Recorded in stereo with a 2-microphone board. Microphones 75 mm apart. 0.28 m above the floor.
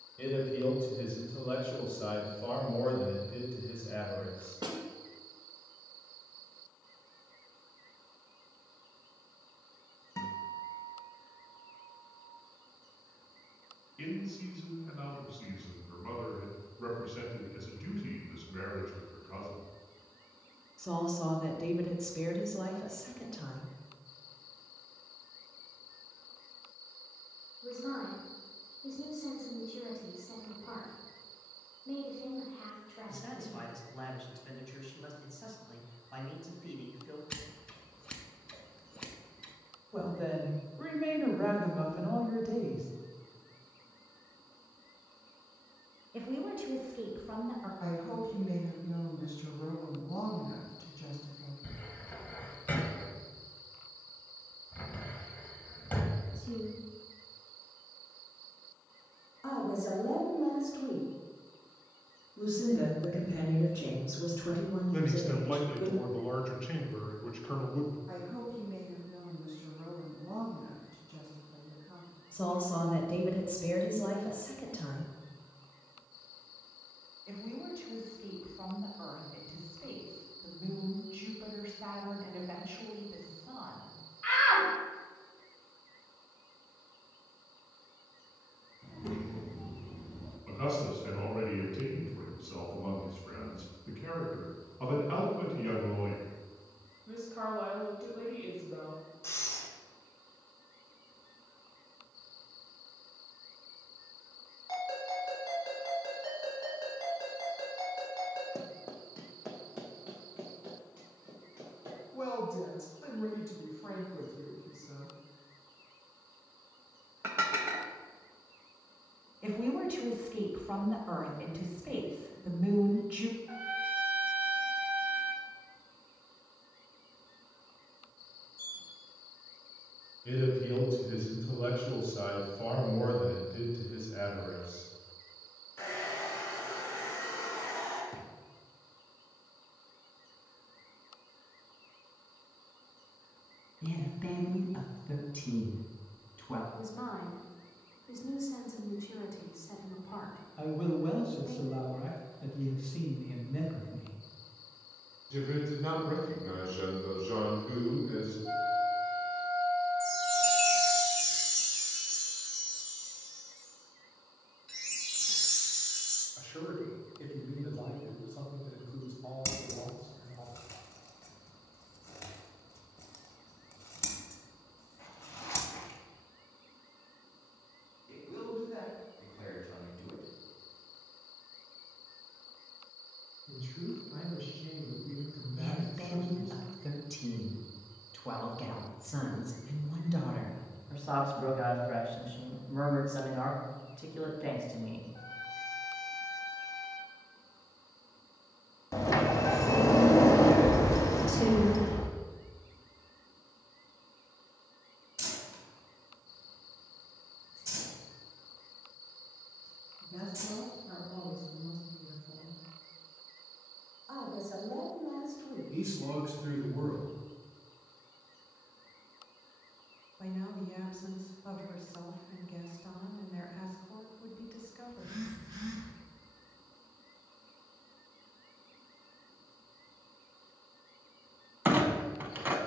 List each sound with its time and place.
0.2 s a man speaking: 20° left (ahead or behind), 1.3 m
4.6 s a snare drum: 75° right (ahead or behind), 1.0 m
10.2 s a guitar: 40° left (ahead or behind), 1.0 m
14.0 s a man speaking: centre (ahead or behind), 2 m
20.8 s a woman speaking: 5° left (ahead or behind), 0.9 m
27.6 s a woman speaking: 10° left (ahead or behind), 1.5 m
33.1 s a man speaking: 5° left (ahead or behind), 1.5 m
37.3 s scissors: 10° left (ahead or behind), 0.7 m
39.9 s a woman speaking: 5° right (ahead or behind), 1.4 m
46.1 s a woman speaking: 20° right (ahead or behind), 0.9 m
47.8 s a woman speaking: 45° left (ahead or behind), 2 m
51.6 s a cupboard door: 25° left (ahead or behind), 0.9 m
56.3 s a woman speaking: 25° right (ahead or behind), 2 m
59.4 s a woman speaking: 35° left (ahead or behind), 2.5 m
62.4 s a woman speaking: 30° left (ahead or behind), 2.5 m
64.9 s a man speaking: 10° left (ahead or behind), 0.9 m
68.1 s a woman speaking: 50° right (ahead or behind), 2 m
72.3 s a woman speaking: 20° left (ahead or behind), 1.1 m
77.3 s a woman speaking: 30° right (ahead or behind), 1.3 m
84.2 s a shout: 10° left (ahead or behind), 1.6 m
88.8 s a child speaking: 5° left (ahead or behind), 1.6 m
90.5 s a man speaking: 5° right (ahead or behind), 2.5 m
97.1 s a woman speaking: 5° right (ahead or behind), 1.3 m
99.2 s breathing: 35° left (ahead or behind), 0.7 m
104.7 s a ringtone: 55° left (ahead or behind), 2 m
108.5 s running footsteps: 50° left (ahead or behind), 0.9 m; by 112.0 s 35° right (ahead or behind), 3 m
112.1 s a woman speaking: 40° left (ahead or behind), 2 m
117.2 s dishes clattering: 35° right (ahead or behind), 0.8 m
119.4 s a woman speaking: 15° right (ahead or behind), 1.1 m
123.5 s a trumpet: 20° right (ahead or behind), 0.6 m
128.6 s a sliding door: 40° right (ahead or behind), 2.5 m
130.2 s a man speaking: 30° left (ahead or behind), 1.4 m
135.8 s a hair dryer: 30° left (ahead or behind), 1.5 m
138.1 s a drawer: 45° left (ahead or behind), 1.0 m
143.8 s a woman speaking: 20° left (ahead or behind), 1.1 m
146.7 s a woman speaking: 35° left (ahead or behind), 1.3 m
150.6 s a man speaking: 10° left (ahead or behind), 1.4 m
155.3 s a man speaking: 45° right (ahead or behind), 1.9 m
158.4 s a flute: 10° right (ahead or behind), 0.9 m
160.0 s a chime: 5° left (ahead or behind), 1.3 m
166.4 s a man speaking: 25° left (ahead or behind), 1.4 m
169.4 s scissors: 35° left (ahead or behind), 0.9 m
175.0 s a zipper: 35° left (ahead or behind), 0.9 m
178.1 s a man speaking: 30° left (ahead or behind), 2.5 m
183.5 s a man speaking: centre (ahead or behind), 1.5 m
185.6 s a woman speaking: centre (ahead or behind), 1.0 m
190.9 s a man speaking: centre (ahead or behind), 1.2 m
195.2 s a trumpet: 55° left (ahead or behind), 0.6 m
198.9 s a sliding door: 45° left (ahead or behind), 0.6 m
201.3 s a woman speaking: 15° left (ahead or behind), 1.3 m
205.2 s crumpling: 40° right (ahead or behind), 1.7 m
210.0 s a woman speaking: 20° right (ahead or behind), 2.5 m
214.1 s a woman speaking: 50° right (ahead or behind), 2.0 m
215.7 s a man speaking: 40° right (ahead or behind), 1.9 m
220.2 s a woman speaking: 20° left (ahead or behind), 1.2 m
224.9 s a phone buzzing: 60° right (ahead or behind), 1.7 m
231.7 s a clunk: 30° right (ahead or behind), 0.6 m